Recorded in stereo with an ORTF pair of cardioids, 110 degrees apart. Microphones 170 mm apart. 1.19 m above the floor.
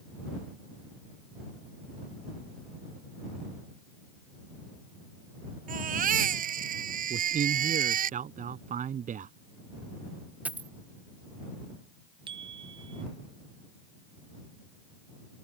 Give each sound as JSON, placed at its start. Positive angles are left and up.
{"t": 5.7, "sound": "a baby crying", "azimuth_deg": -55}
{"t": 7.1, "sound": "a man speaking", "azimuth_deg": -50}
{"t": 10.4, "sound": "a dropped coin", "azimuth_deg": -10}
{"t": 12.3, "sound": "a chime", "azimuth_deg": -30}